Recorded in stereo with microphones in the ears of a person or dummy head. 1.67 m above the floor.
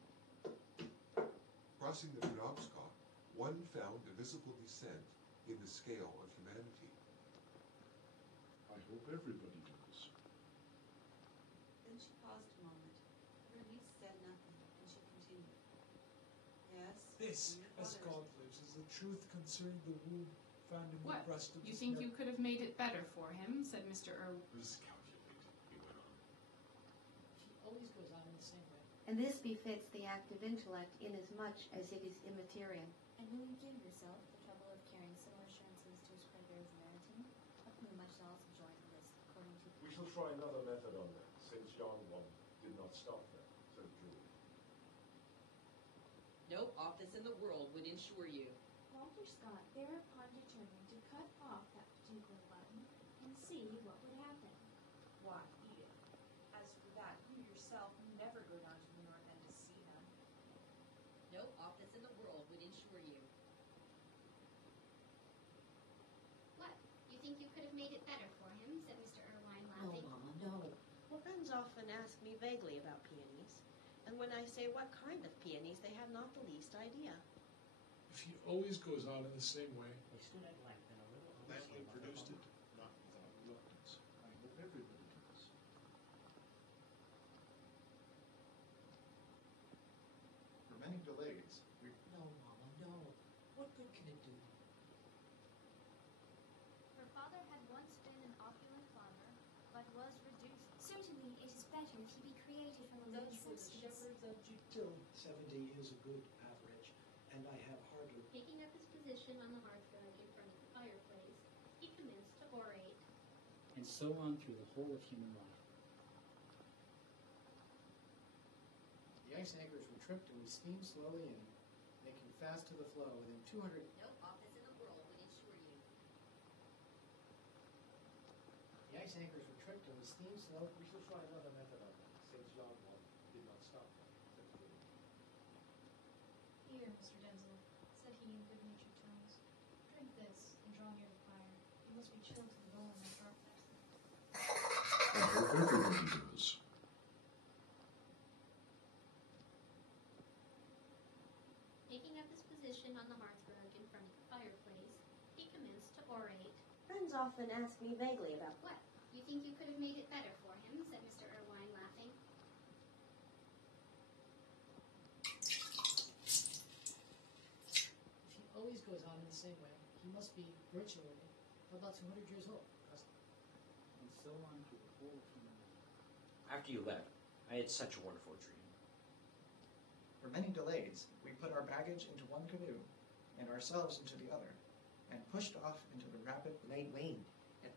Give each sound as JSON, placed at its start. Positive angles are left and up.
{"t": 0.4, "sound": "knocking", "side_deg": 5, "distance_m": 1.1}
{"t": 1.8, "sound": "a man speaking", "side_deg": -75, "distance_m": 0.6}
{"t": 8.7, "sound": "a man speaking", "side_deg": -25, "distance_m": 1.6}
{"t": 11.8, "sound": "a woman speaking", "side_deg": 10, "distance_m": 1.8}
{"t": 17.2, "sound": "a man speaking", "side_deg": 65, "distance_m": 0.8}
{"t": 21.0, "sound": "a woman speaking", "side_deg": 55, "distance_m": 0.5}
{"t": 24.5, "sound": "a man speaking", "side_deg": 60, "distance_m": 1.1}
{"t": 27.3, "sound": "a man speaking", "side_deg": 30, "distance_m": 1.5}
{"t": 29.1, "sound": "a woman speaking", "side_deg": 10, "distance_m": 0.5}
{"t": 33.2, "sound": "a woman speaking", "side_deg": 25, "distance_m": 0.6}
{"t": 39.8, "sound": "a man speaking", "side_deg": 20, "distance_m": 1.5}
{"t": 46.5, "sound": "a woman speaking", "side_deg": -50, "distance_m": 0.7}
{"t": 48.9, "sound": "a woman speaking", "side_deg": 20, "distance_m": 0.8}
{"t": 55.2, "sound": "a woman speaking", "side_deg": -80, "distance_m": 0.6}
{"t": 61.3, "sound": "a woman speaking", "side_deg": -50, "distance_m": 0.8}
{"t": 66.6, "sound": "a woman speaking", "side_deg": -55, "distance_m": 1.0}
{"t": 69.7, "sound": "a woman speaking", "side_deg": 30, "distance_m": 1.1}
{"t": 71.2, "sound": "a woman speaking", "side_deg": 55, "distance_m": 0.5}
{"t": 78.1, "sound": "a man speaking", "side_deg": 70, "distance_m": 0.8}
{"t": 80.1, "sound": "a man speaking", "side_deg": -20, "distance_m": 0.8}
{"t": 81.5, "sound": "a man speaking", "side_deg": 55, "distance_m": 0.6}
{"t": 84.2, "sound": "a man speaking", "side_deg": 15, "distance_m": 1.1}
{"t": 90.7, "sound": "a man speaking", "side_deg": 60, "distance_m": 0.8}
{"t": 92.1, "sound": "a woman speaking", "side_deg": 55, "distance_m": 1.0}
{"t": 97.0, "sound": "a woman speaking", "side_deg": 70, "distance_m": 0.5}
{"t": 100.8, "sound": "a woman speaking", "side_deg": 80, "distance_m": 1.0}
{"t": 103.1, "sound": "a woman speaking", "side_deg": 75, "distance_m": 0.9}
{"t": 104.7, "sound": "a man speaking", "side_deg": 55, "distance_m": 0.9}
{"t": 108.3, "sound": "a woman speaking", "side_deg": -25, "distance_m": 1.6}
{"t": 113.8, "sound": "a man speaking", "side_deg": -30, "distance_m": 0.6}
{"t": 119.2, "sound": "a man speaking", "side_deg": 85, "distance_m": 0.8}
{"t": 123.9, "sound": "a woman speaking", "side_deg": 60, "distance_m": 0.8}
{"t": 128.9, "sound": "a man speaking", "side_deg": 10, "distance_m": 1.9}
{"t": 130.8, "sound": "a man speaking", "side_deg": 45, "distance_m": 1.3}
{"t": 136.7, "sound": "a woman speaking", "side_deg": -40, "distance_m": 1.7}
{"t": 142.3, "sound": "laughter", "side_deg": 5, "distance_m": 0.5}
{"t": 145.1, "sound": "a man speaking", "side_deg": 75, "distance_m": 0.7}
{"t": 151.9, "sound": "a woman speaking", "side_deg": 70, "distance_m": 0.7}
{"t": 156.9, "sound": "a woman speaking", "side_deg": 15, "distance_m": 0.7}
{"t": 158.6, "sound": "a woman speaking", "side_deg": 20, "distance_m": 1.9}
{"t": 165.2, "sound": "dripping", "side_deg": 30, "distance_m": 0.6}
{"t": 168.2, "sound": "a man speaking", "side_deg": 65, "distance_m": 0.7}
{"t": 174.0, "sound": "a man speaking", "side_deg": -15, "distance_m": 0.6}
{"t": 176.5, "sound": "a man speaking", "side_deg": 0, "distance_m": 0.6}
{"t": 180.2, "sound": "a man speaking", "side_deg": 65, "distance_m": 0.6}
{"t": 186.6, "sound": "a man speaking", "side_deg": 65, "distance_m": 0.8}